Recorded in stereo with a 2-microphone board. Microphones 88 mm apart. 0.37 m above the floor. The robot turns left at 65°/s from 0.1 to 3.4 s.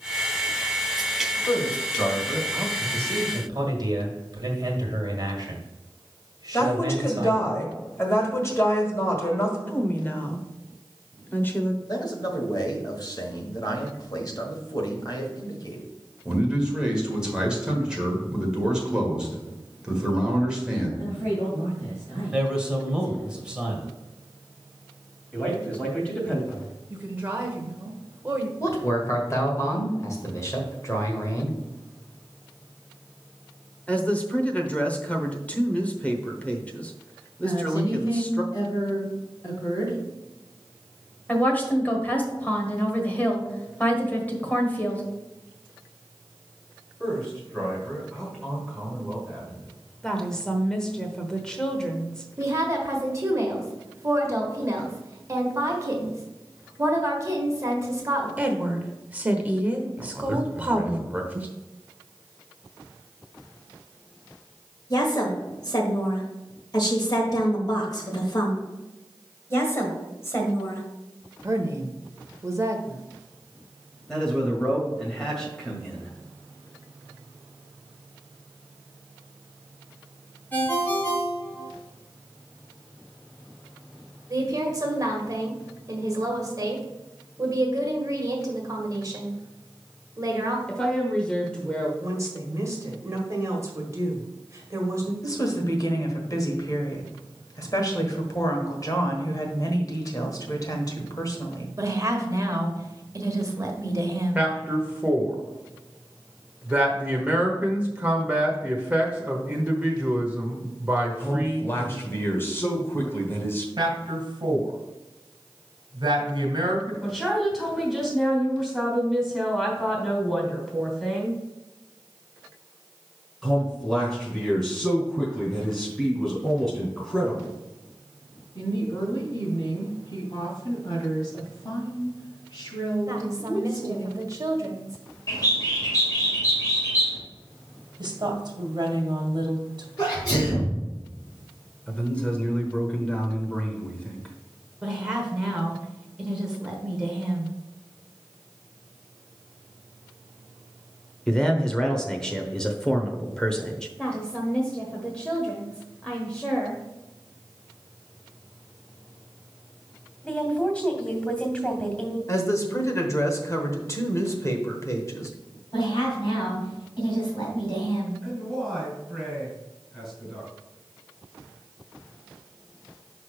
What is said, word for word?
First, Barbara, I'll take the seed of Potidaea, put an end to her inaction. That which can die, and that which dieth not, are nothing to me now. And she looked. That is another way of saying that I am placed on the footing I have indicated. When it is raised to its highest temperature, with the doors closed, the thermometer stand. I'm afraid old Martha is dying. There was some moments of silence. Your life is likely to depend upon it. You can drive, you know. Or you... What work art thou upon? Asked the bishop, drawing rein. As this printed address covered two newspaper pages, Mister Has Lincoln struck... ever occurred? I watched them go past the pond and over the hill, by the drifted cornfield. First driver out on Commonwealth Avenue. That is some mischief of the children's. We have at present two males, four adult females, and five kittens. One of our kittens sent to Scotland. Edward, said Edith, scold Pablo. Breakfast? Yes'm, said Nora, as she set down the box with a thumb. Yes'm, said Nora. Her name was Agnes. That is where the rope and hatchet come in. The appearance of the mountain, in his lowest state, would be a good ingredient in the combination. Later on... If I am reserved to where once they missed it, nothing else would do. There wasn't... This was the beginning of a busy period, especially for poor Uncle John, who had many details to attend to personally. What I have now, it has led me to him. Chapter four. That the Americans combat the effects of individualism by free... Lapsed for the years so quickly that is chapter four. That the American... Well, Charlotte told me just now you were south of Miss Hill. I thought no wonder, poor thing. Tom flashed through the air so quickly that his speed was almost incredible. In the early evening, he often utters a fine, shrill... That is some mischief of the children's. His thoughts were running on little... Evans has nearly broken down in brain, we think. What I have now, it has led me to him. To them, his rattlesnake ship is a formidable personage. That is some mischief of the children's, I am sure. The unfortunate youth was intrepid in... As this printed address covered two newspaper pages. What I have now, it has led me to him. And why, pray? Asked the doctor.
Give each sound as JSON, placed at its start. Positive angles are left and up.
{"t": 1.5, "sound": "a man speaking", "azimuth_deg": 75, "distance_m": 1.6}
{"t": 2.8, "sound": "a man speaking", "azimuth_deg": -30, "distance_m": 1.6}
{"t": 6.5, "sound": "a woman speaking", "side_deg": 30, "distance_m": 1.7}
{"t": 9.7, "sound": "a woman speaking", "side_deg": 25, "distance_m": 0.8}
{"t": 11.9, "sound": "a man speaking", "side_deg": 50, "distance_m": 1.4}
{"t": 16.2, "sound": "a man speaking", "side_deg": -10, "distance_m": 1.6}
{"t": 21.0, "sound": "a man speaking", "side_deg": 30, "distance_m": 2.5}
{"t": 22.3, "sound": "a man speaking", "side_deg": -10, "distance_m": 1.6}
{"t": 25.3, "sound": "a man speaking", "side_deg": 15, "distance_m": 2.5}
{"t": 26.9, "sound": "a woman speaking", "side_deg": -20, "distance_m": 0.9}
{"t": 28.6, "sound": "a man speaking", "side_deg": 35, "distance_m": 1.5}
{"t": 33.9, "sound": "a man speaking", "side_deg": 15, "distance_m": 0.8}
{"t": 37.4, "sound": "a woman speaking", "side_deg": 40, "distance_m": 3.0}
{"t": 41.3, "sound": "a woman speaking", "side_deg": 20, "distance_m": 1.5}
{"t": 47.0, "sound": "a man speaking", "side_deg": 5, "distance_m": 1.5}
{"t": 50.0, "sound": "a woman speaking", "side_deg": 10, "distance_m": 1.0}
{"t": 52.4, "sound": "a woman speaking", "side_deg": -35, "distance_m": 1.6}
{"t": 58.4, "sound": "a woman speaking", "side_deg": -15, "distance_m": 1.0}
{"t": 60.0, "sound": "a man speaking", "side_deg": -15, "distance_m": 1.0}
{"t": 64.9, "sound": "a woman speaking", "side_deg": 45, "distance_m": 1.2}
{"t": 69.5, "sound": "a woman speaking", "side_deg": 30, "distance_m": 1.8}
{"t": 71.4, "sound": "a woman speaking", "side_deg": -35, "distance_m": 0.9}
{"t": 74.1, "sound": "a man speaking", "side_deg": 10, "distance_m": 2.0}
{"t": 80.5, "sound": "a ringtone", "side_deg": 20, "distance_m": 2.0}
{"t": 84.3, "sound": "a woman speaking", "side_deg": -40, "distance_m": 1.6}
{"t": 90.7, "sound": "a woman speaking", "side_deg": 10, "distance_m": 1.1}
{"t": 92.0, "sound": "a woman speaking", "side_deg": -35, "distance_m": 1.6}
{"t": 95.2, "sound": "a woman speaking", "side_deg": 45, "distance_m": 1.3}
{"t": 101.8, "sound": "a woman speaking", "side_deg": -35, "distance_m": 1.2}
{"t": 104.3, "sound": "a man speaking", "side_deg": -15, "distance_m": 0.9}
{"t": 111.2, "sound": "a man speaking", "side_deg": 25, "distance_m": 1.4}
{"t": 113.8, "sound": "a man speaking", "side_deg": -60, "distance_m": 2.0}
{"t": 117.0, "sound": "a woman speaking", "side_deg": 0, "distance_m": 3.0}
{"t": 123.4, "sound": "a man speaking", "side_deg": 10, "distance_m": 3.5}
{"t": 128.6, "sound": "a woman speaking", "side_deg": 45, "distance_m": 1.9}
{"t": 133.1, "sound": "a woman speaking", "side_deg": -40, "distance_m": 1.3}
{"t": 135.3, "sound": "a bird", "side_deg": 40, "distance_m": 1.8}
{"t": 138.0, "sound": "a woman speaking", "side_deg": -50, "distance_m": 2.0}
{"t": 140.0, "sound": "a sneeze", "side_deg": 45, "distance_m": 3.5}
{"t": 141.9, "sound": "a man speaking", "side_deg": 15, "distance_m": 1.0}
{"t": 144.8, "sound": "a woman speaking", "side_deg": -10, "distance_m": 1.1}
{"t": 151.3, "sound": "a man speaking", "side_deg": 10, "distance_m": 0.9}
{"t": 154.0, "sound": "a woman speaking", "side_deg": 10, "distance_m": 1.1}
{"t": 160.2, "sound": "a woman speaking", "side_deg": 15, "distance_m": 2.0}
{"t": 162.3, "sound": "a man speaking", "side_deg": 35, "distance_m": 1.0}
{"t": 165.7, "sound": "a woman speaking", "side_deg": 55, "distance_m": 2.0}
{"t": 168.2, "sound": "a man speaking", "side_deg": 0, "distance_m": 3.0}